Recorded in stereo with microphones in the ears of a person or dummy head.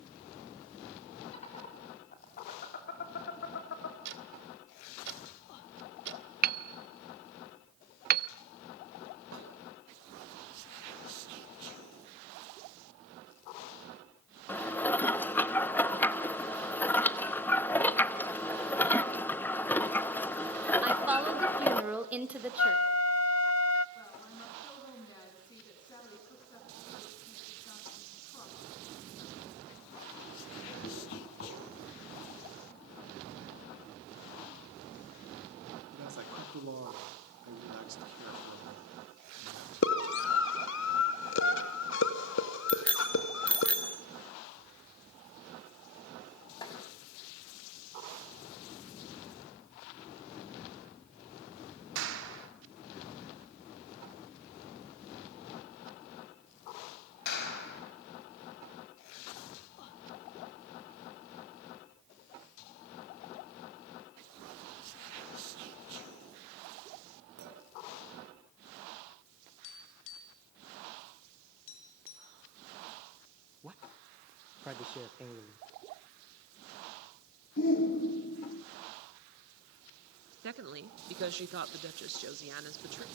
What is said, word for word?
Into the church. As I crept along, I relaxed here for a moment. What? Cried the sheriff angrily. Secondly, because she thought the Duchess Josiana's betrayed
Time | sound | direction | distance
1.3 | laughter | 35° left (ahead or behind) | 4 m
4.0 | ticking | 65° right (ahead or behind) | 2.5 m
6.4 | hammering | 55° right (ahead or behind) | 0.9 m
9.3 | a snare drum | 75° right (ahead or behind) | 8 m
14.5 | dishes clattering | 10° left (ahead or behind) | 0.9 m
20.8 | a woman speaking | 10° right (ahead or behind) | 3 m
22.6 | a flute | 85° left | 0.7 m
23.9 | a woman speaking | 25° left (ahead or behind) | 9.5 m
30.8 | knocking | 55° left (ahead or behind) | 7.5 m
35.9 | a man speaking | 75° right (ahead or behind) | 2.5 m
39.8 | a scream | 70° left (ahead or behind) | 2.5 m
42.7 | a bicycle bell | 5° left (ahead or behind) | 2.5 m
46.6 | tapping | 30° left (ahead or behind) | 4.5 m
52.0 | a clap | 75° right (ahead or behind) | 2.5 m
57.2 | a clap | 60° left (ahead or behind) | 5 m
67.4 | a clink | 65° right (ahead or behind) | 5.5 m
69.6 | tapping | 75° left (ahead or behind) | 6 m
73.6 | a man speaking | 5° right (ahead or behind) | 0.8 m
77.6 | a shout | 50° left (ahead or behind) | 1.1 m
80.4 | a woman speaking | 60° right (ahead or behind) | 0.9 m